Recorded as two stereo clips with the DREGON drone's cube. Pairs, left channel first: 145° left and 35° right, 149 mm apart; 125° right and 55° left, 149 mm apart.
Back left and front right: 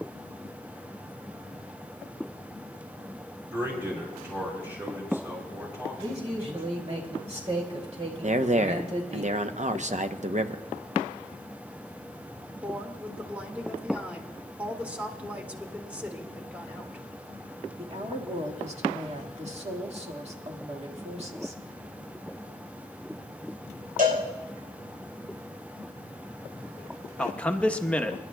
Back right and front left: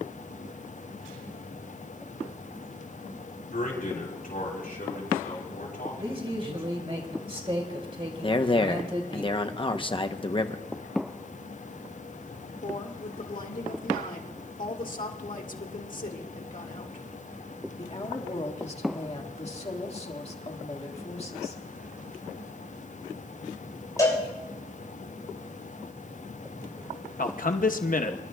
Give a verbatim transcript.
Very good at guitar to show himself more talking. These usually make the mistake of taking They're there, and they're on our side of the river. For, with the blinding of the eye, all the soft lights within the city had gone out. The outer world is to man the sole source of motive forces. I'll come this minute.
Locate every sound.
3.5 s a man speaking: 110° right, 5.5 m
6.0 s a man speaking: 5° left, 2.5 m
8.2 s a man speaking: 70° right, 0.7 m
12.6 s a woman speaking: 115° right, 1.6 m
17.8 s a woman speaking: 80° right, 1.7 m
24.0 s a cowbell: 55° right, 6.5 m
27.2 s a man speaking: 135° right, 0.9 m